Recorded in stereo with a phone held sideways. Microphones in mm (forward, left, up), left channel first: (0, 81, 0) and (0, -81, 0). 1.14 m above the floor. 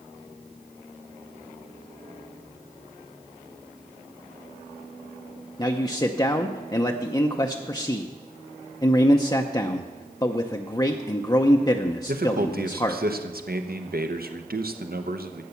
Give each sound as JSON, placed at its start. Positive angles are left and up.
{"t": 5.6, "sound": "a man speaking", "side_deg": 25, "distance_m": 0.6}
{"t": 12.1, "sound": "a man speaking", "side_deg": -70, "distance_m": 0.9}